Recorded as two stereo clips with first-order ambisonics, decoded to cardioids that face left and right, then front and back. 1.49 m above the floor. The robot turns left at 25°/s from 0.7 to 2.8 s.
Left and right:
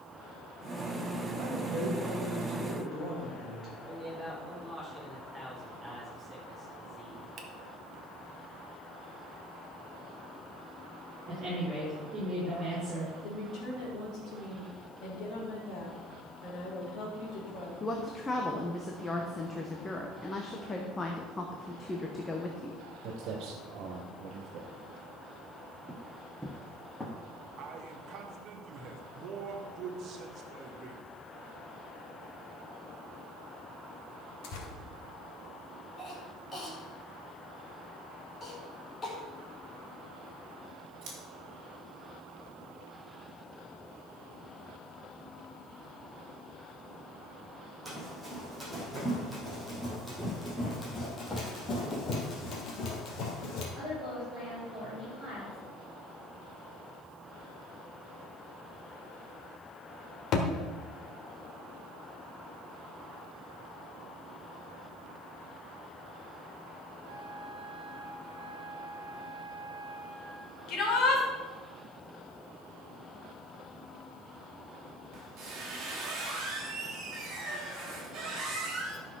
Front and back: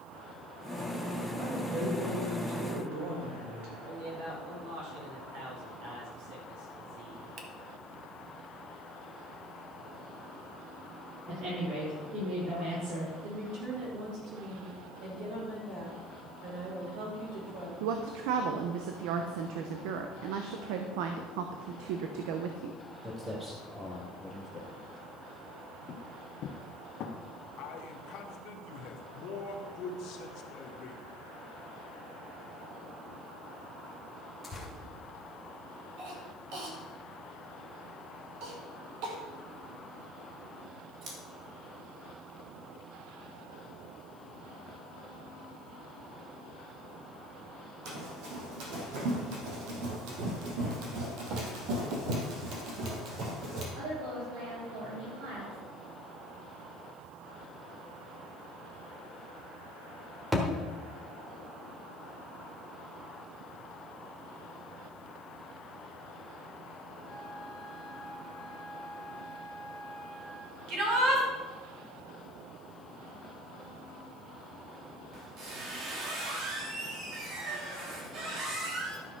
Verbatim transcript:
Only about one Martian in a thousand dies of sickness and disease. At any rate, he made no answer. The return at once to me and get on my back, and I will help you to travel. You ought to travel and visit the art centers of Europe, and I shall try to find a competent tutor to go with you. Footsteps on Wednesday. I am confident you have more good sense than great. Get off!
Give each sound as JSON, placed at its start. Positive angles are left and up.
{"t": 1.4, "sound": "a woman speaking", "azimuth_deg": -130, "distance_m": 5.0}
{"t": 3.8, "sound": "a man speaking", "azimuth_deg": 180, "distance_m": 4.5}
{"t": 7.4, "sound": "a finger snap", "azimuth_deg": -140, "distance_m": 1.5}
{"t": 11.3, "sound": "a woman speaking", "azimuth_deg": -135, "distance_m": 6.0}
{"t": 13.2, "sound": "a woman speaking", "azimuth_deg": 150, "distance_m": 3.5}
{"t": 17.8, "sound": "a woman speaking", "azimuth_deg": 170, "distance_m": 1.0}
{"t": 23.0, "sound": "footsteps", "azimuth_deg": -110, "distance_m": 2.5}
{"t": 27.6, "sound": "a man speaking", "azimuth_deg": -40, "distance_m": 1.7}
{"t": 34.4, "sound": "tearing paper", "azimuth_deg": 90, "distance_m": 3.0}
{"t": 36.0, "sound": "a cough", "azimuth_deg": 165, "distance_m": 5.0}
{"t": 41.0, "sound": "scissors", "azimuth_deg": -140, "distance_m": 3.5}
{"t": 47.9, "sound": "running footsteps", "azimuth_deg": -170, "distance_m": 5.0}
{"t": 53.8, "sound": "a woman speaking", "azimuth_deg": 180, "distance_m": 5.5}
{"t": 60.3, "sound": "a thud", "azimuth_deg": 105, "distance_m": 1.4}
{"t": 67.1, "sound": "a flute", "azimuth_deg": -60, "distance_m": 1.4}
{"t": 70.7, "sound": "a shout", "azimuth_deg": 140, "distance_m": 4.0}
{"t": 75.1, "sound": "a squeak", "azimuth_deg": -135, "distance_m": 3.5}